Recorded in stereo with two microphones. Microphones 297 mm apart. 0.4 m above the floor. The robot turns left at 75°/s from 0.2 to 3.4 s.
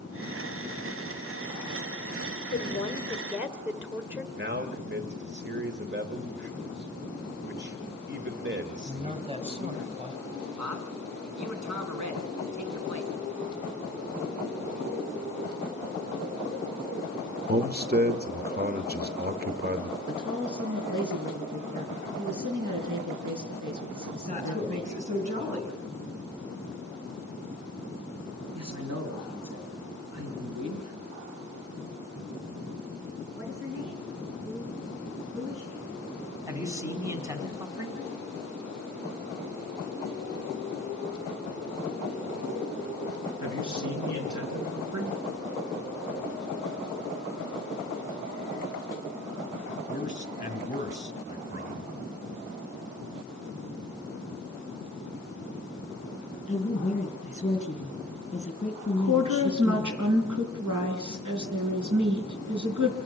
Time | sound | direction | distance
2.5 | a woman speaking | 60° left | 1.2 m
4.3 | a man speaking | 35° right (ahead or behind) | 1.8 m
8.8 | a man speaking | 20° right (ahead or behind) | 2.5 m
10.6 | a man speaking | 70° right (ahead or behind) | 4.5 m
17.5 | a man speaking | 35° right (ahead or behind) | 1.0 m
20.1 | a woman speaking | 80° right | 5.5 m
24.2 | a woman speaking | 25° right (ahead or behind) | 5 m
28.6 | a man speaking | 60° right (ahead or behind) | 3 m
33.3 | a woman speaking | 45° right (ahead or behind) | 6 m
36.5 | a man speaking | 10° right (ahead or behind) | 3.5 m
43.4 | a man speaking | 75° right (ahead or behind) | 6 m
49.9 | a man speaking | 25° left (ahead or behind) | 3 m
56.5 | a woman speaking | 25° left (ahead or behind) | 4.5 m
58.9 | a woman speaking | 80° right | 5 m